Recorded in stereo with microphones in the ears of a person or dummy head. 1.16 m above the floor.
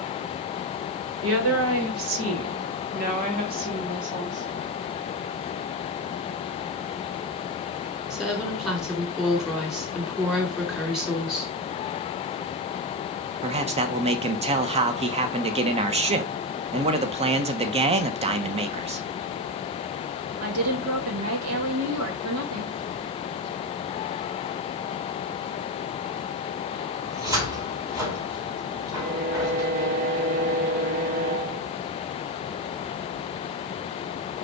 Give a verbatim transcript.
The other I have seen. Now I have seen this also. Serve on a platter with boiled rice and pour over a curry sauce. Perhaps that will make him tell how he happened to get in our ship. And what are the plans of the gang of diamond makers? I didn't grow up in Rag Alley, New York for nothing.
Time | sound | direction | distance
1.2 | a woman speaking | 70° right (ahead or behind) | 2 m
8.1 | a woman speaking | centre (ahead or behind) | 2.5 m
13.4 | a man speaking | 30° right (ahead or behind) | 0.8 m
20.4 | a woman speaking | 85° right | 1.5 m
27.1 | a cupboard door | 20° right (ahead or behind) | 2.5 m
28.9 | a violin | 30° right (ahead or behind) | 0.6 m